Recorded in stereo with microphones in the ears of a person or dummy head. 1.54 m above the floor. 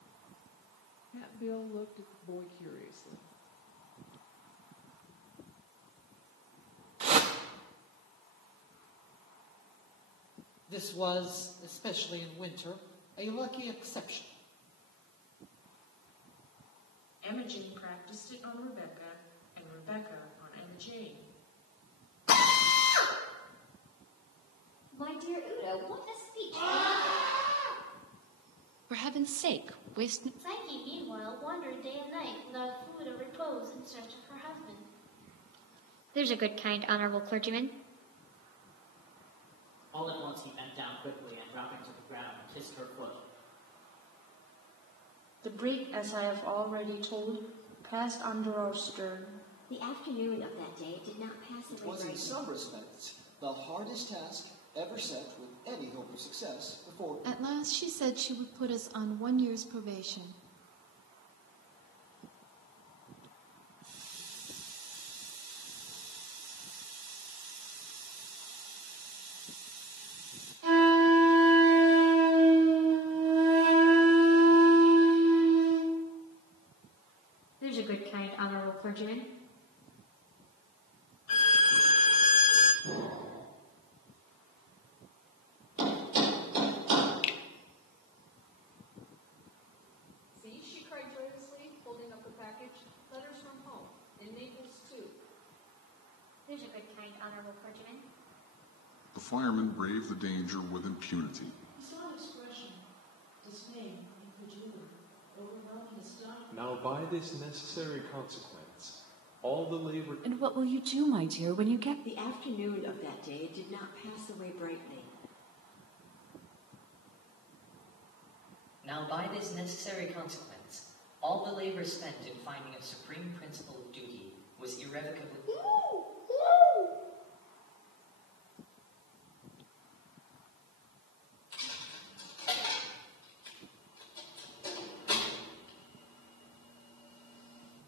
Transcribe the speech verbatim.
Hat Bill looked at the boy curiously. This was, especially in winter, a lucky exception. Emma-Jane practiced it on Rebecca, and Rebecca on Emma-Jane. My dear Udo, what a speech! For heaven's sake, waste... Psyche, meanwhile, wandered day and night without food or repose in search of her husband. There's a good, kind, honorable clergyman. All at once he bent down quickly and, dropping to the ground, kissed her foot. The brig, as I have already told, passed under our stern. The afternoon of that day did not pass in It was in some respects the hardest task ever set with any hope of success before. At last she said she would put us on one year's probation. There's a good, kind, honorable clergyman. The fireman braved the danger with impunity. He saw expression, dismay, incredulity, overwhelming astonishment. Now by this necessary consequence, all the labor... And what will you do, my dear, when you get... The afternoon of that day did not pass away brightly. Now by this necessary consequence, all the labor spent in finding a supreme principle of duty was irrevocably...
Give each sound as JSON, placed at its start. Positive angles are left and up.
{"t": 1.1, "sound": "a woman speaking", "side_deg": 60, "distance_m": 0.5}
{"t": 7.0, "sound": "a whoosh", "side_deg": -35, "distance_m": 0.9}
{"t": 10.7, "sound": "a man speaking", "side_deg": 25, "distance_m": 1.3}
{"t": 17.2, "sound": "a woman speaking", "side_deg": 75, "distance_m": 2.5}
{"t": 22.3, "sound": "a drill", "side_deg": 60, "distance_m": 3.0}
{"t": 24.9, "sound": "a woman speaking", "side_deg": 25, "distance_m": 1.8}
{"t": 26.5, "sound": "a scream", "side_deg": -55, "distance_m": 6.5}
{"t": 28.9, "sound": "a woman speaking", "side_deg": -65, "distance_m": 0.6}
{"t": 30.4, "sound": "a woman speaking", "side_deg": -5, "distance_m": 3.5}
{"t": 36.1, "sound": "a woman speaking", "side_deg": -40, "distance_m": 0.6}
{"t": 39.9, "sound": "a man speaking", "side_deg": -15, "distance_m": 3.5}
{"t": 45.4, "sound": "a woman speaking", "side_deg": -20, "distance_m": 1.1}
{"t": 49.7, "sound": "a woman speaking", "side_deg": 50, "distance_m": 1.0}
{"t": 51.7, "sound": "a man speaking", "side_deg": -20, "distance_m": 1.7}
{"t": 57.2, "sound": "a woman speaking", "side_deg": -85, "distance_m": 0.6}
{"t": 63.8, "sound": "a running tap", "side_deg": -75, "distance_m": 5.5}
{"t": 70.6, "sound": "a flute", "side_deg": -60, "distance_m": 1.4}
{"t": 77.6, "sound": "a woman speaking", "side_deg": 55, "distance_m": 1.2}
{"t": 81.3, "sound": "a violin", "side_deg": 35, "distance_m": 0.6}
{"t": 82.8, "sound": "an explosion", "side_deg": -70, "distance_m": 5.5}
{"t": 85.8, "sound": "a thud", "side_deg": -60, "distance_m": 6.0}
{"t": 87.2, "sound": "a finger snap", "side_deg": 35, "distance_m": 0.6}
{"t": 90.3, "sound": "a woman speaking", "side_deg": 10, "distance_m": 2.0}
{"t": 96.5, "sound": "a woman speaking", "side_deg": -45, "distance_m": 1.7}
{"t": 99.2, "sound": "a man speaking", "side_deg": 70, "distance_m": 0.8}
{"t": 101.8, "sound": "a woman speaking", "side_deg": -60, "distance_m": 5.0}
{"t": 106.5, "sound": "a man speaking", "side_deg": -10, "distance_m": 0.8}
{"t": 110.2, "sound": "a woman speaking", "side_deg": -30, "distance_m": 0.5}
{"t": 112.0, "sound": "a woman speaking", "side_deg": 40, "distance_m": 0.8}
{"t": 118.8, "sound": "a man speaking", "side_deg": 0, "distance_m": 6.5}
{"t": 125.5, "sound": "a bird", "side_deg": 35, "distance_m": 1.8}
{"t": 131.5, "sound": "a dropped coin", "side_deg": 15, "distance_m": 1.4}